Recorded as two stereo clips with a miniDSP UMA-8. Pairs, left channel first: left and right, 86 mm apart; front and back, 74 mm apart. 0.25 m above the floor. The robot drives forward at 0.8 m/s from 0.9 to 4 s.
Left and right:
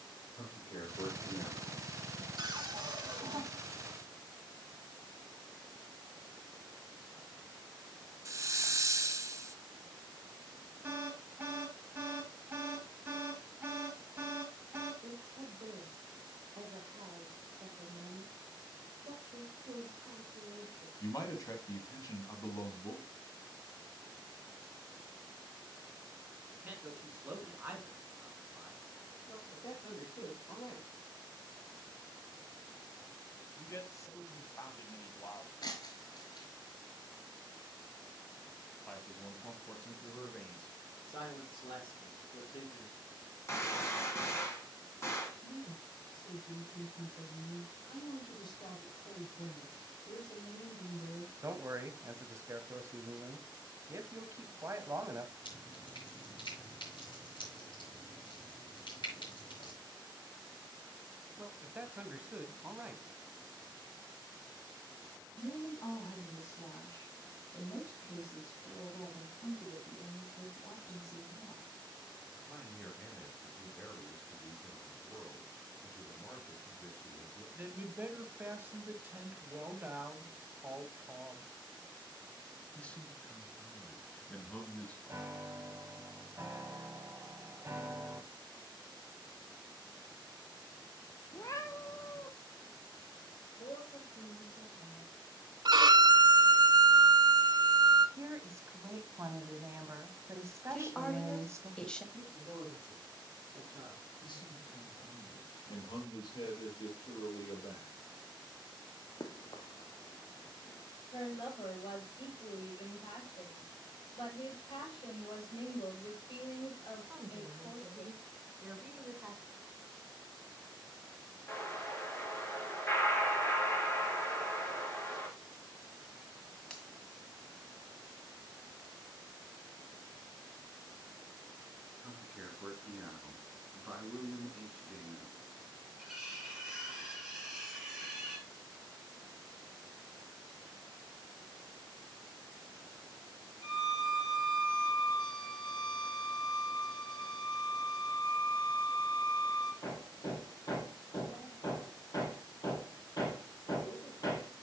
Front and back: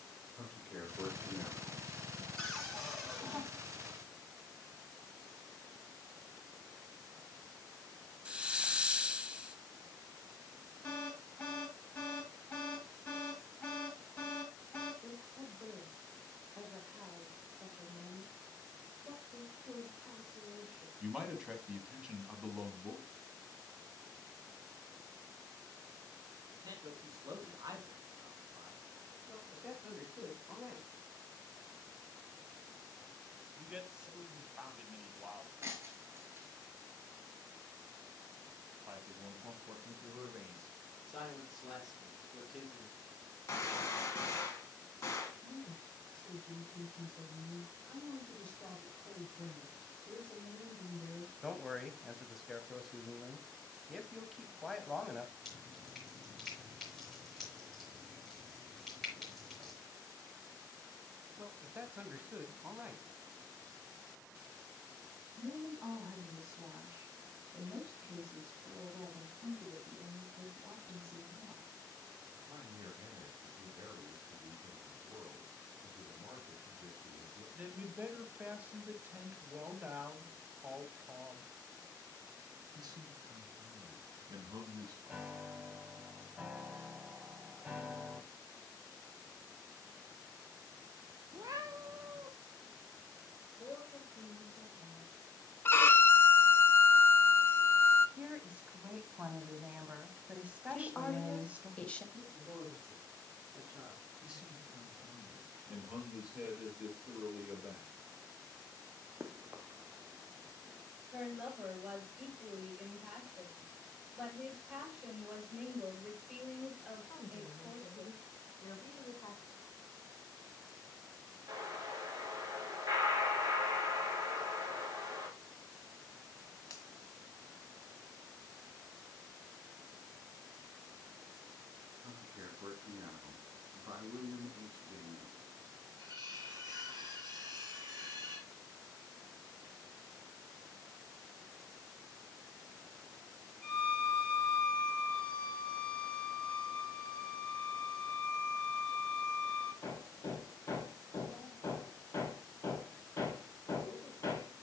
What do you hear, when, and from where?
0.4 s a man speaking: 75° left, 5.5 m; by 2.3 s 90° left, 5.5 m
2.4 s a cupboard door: 80° right, 2.5 m; by 3.4 s 100° right, 2.5 m
8.2 s a hiss: 115° right, 0.6 m
10.8 s an alarm: 55° right, 2.5 m
15.0 s a woman speaking: 95° right, 3.5 m
21.0 s a man speaking: 105° left, 2.0 m
26.5 s a man speaking: 155° right, 2.5 m
29.3 s a man speaking: 110° left, 5 m
33.6 s a man speaking: 110° left, 1.3 m
35.6 s breaking glass: 125° left, 1.8 m
38.9 s a man speaking: 160° left, 1.3 m
41.1 s a man speaking: 95° left, 5 m
43.5 s a gunshot: 40° left, 2.5 m
45.4 s a woman speaking: 70° left, 5 m
51.4 s a man speaking: 95° right, 1.2 m
55.5 s dripping: 90° left, 5 m
61.4 s a man speaking: 145° right, 1.1 m
65.4 s a woman speaking: 130° left, 2 m
72.3 s a man speaking: 170° left, 3.5 m
77.5 s a man speaking: 135° right, 1.6 m
82.8 s a man speaking: 165° left, 2.5 m
85.1 s a piano: 120° right, 1.5 m
91.3 s a cat meowing: 140° left, 0.9 m
93.6 s a woman speaking: 75° left, 5 m
95.7 s a violin: 60° right, 0.6 m
98.2 s a woman speaking: 120° right, 1.4 m
100.7 s a woman speaking: 30° left, 1.2 m
102.1 s a woman speaking: 140° right, 3 m
104.2 s a man speaking: 105° left, 5 m
109.2 s running footsteps: 125° left, 0.9 m; by 110.8 s 100° left, 2.5 m
111.1 s a woman speaking: 95° left, 6 m
117.0 s a woman speaking: 15° right, 2 m
121.5 s an explosion: 150° left, 3.5 m
126.7 s a finger snap: 15° left, 1.9 m
132.0 s a man speaking: 165° right, 2.5 m
136.0 s cutlery clinking: 170° right, 3 m
143.6 s a violin: 70° left, 5 m
149.8 s hammering: 50° left, 3 m